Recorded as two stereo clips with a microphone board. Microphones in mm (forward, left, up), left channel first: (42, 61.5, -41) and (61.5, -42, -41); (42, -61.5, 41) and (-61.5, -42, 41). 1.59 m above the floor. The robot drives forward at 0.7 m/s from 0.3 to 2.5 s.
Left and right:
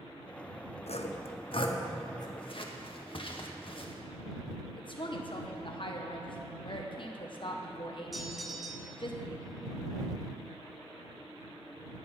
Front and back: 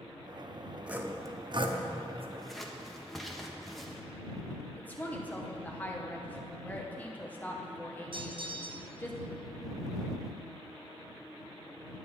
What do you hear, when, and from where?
0.9 s sawing: 90° left, 0.6 m; by 2.3 s 150° left, 1.2 m
2.4 s scissors: 75° left, 1.1 m; by 4.0 s 80° left, 1.1 m
4.8 s a woman speaking: 65° left, 0.8 m
8.1 s a bell: 170° right, 0.8 m